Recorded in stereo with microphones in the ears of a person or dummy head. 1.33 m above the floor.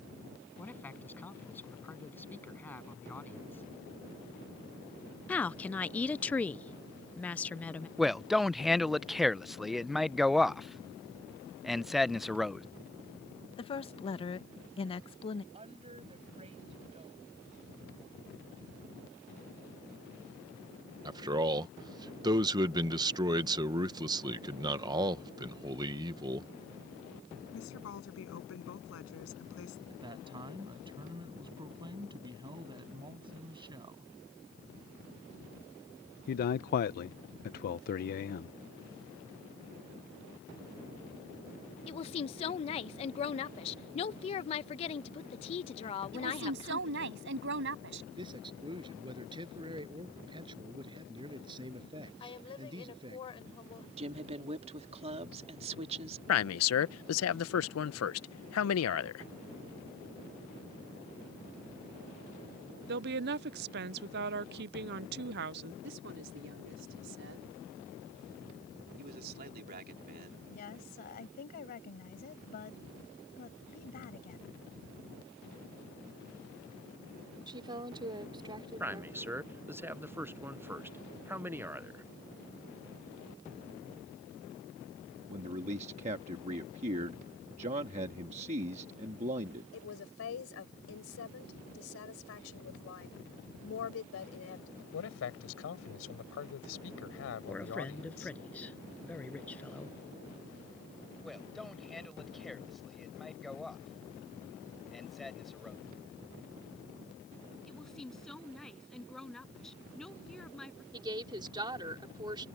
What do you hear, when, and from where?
0.6 s a man speaking: 10° left (ahead or behind)
5.3 s a woman speaking: 10° left (ahead or behind)
8.0 s a man speaking: 5° right (ahead or behind)
13.6 s a woman speaking: 30° left (ahead or behind)
15.5 s a woman speaking: 35° right (ahead or behind)
21.1 s a man speaking: 25° right (ahead or behind)
27.5 s a woman speaking: 70° left (ahead or behind)
29.9 s a man speaking: 30° right (ahead or behind)
36.3 s a man speaking: 55° left (ahead or behind)
41.9 s a woman speaking: 35° left (ahead or behind)
46.1 s a woman speaking: 65° right (ahead or behind)
48.1 s a man speaking: 25° right (ahead or behind)
52.2 s a woman speaking: 25° left (ahead or behind)
54.0 s a woman speaking: 35° right (ahead or behind)
56.3 s a man speaking: 80° left
62.9 s a woman speaking: 55° right (ahead or behind)
65.8 s a woman speaking: 65° right (ahead or behind)
69.0 s a man speaking: 55° right (ahead or behind)
70.5 s a woman speaking: 45° left (ahead or behind)
77.5 s a woman speaking: 30° right (ahead or behind)
78.8 s a man speaking: 15° right (ahead or behind)
85.3 s a man speaking: 35° right (ahead or behind)
89.7 s a woman speaking: 75° left (ahead or behind)
94.9 s a man speaking: 70° left (ahead or behind)
97.5 s a man speaking: 10° left (ahead or behind)
101.2 s a man speaking: centre (ahead or behind)
107.7 s a woman speaking: 5° left (ahead or behind)
110.9 s a woman speaking: 25° right (ahead or behind)